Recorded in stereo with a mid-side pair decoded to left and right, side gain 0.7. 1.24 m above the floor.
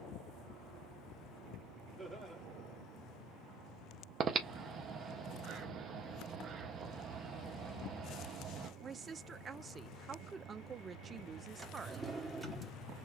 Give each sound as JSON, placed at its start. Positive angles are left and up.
{"t": 2.0, "sound": "laughter", "azimuth_deg": -20, "distance_m": 1.9}
{"t": 4.2, "sound": "breathing", "azimuth_deg": -40, "distance_m": 1.3}
{"t": 8.8, "sound": "a woman speaking", "azimuth_deg": -30, "distance_m": 0.7}
{"t": 11.6, "sound": "a drawer", "azimuth_deg": -15, "distance_m": 1.8}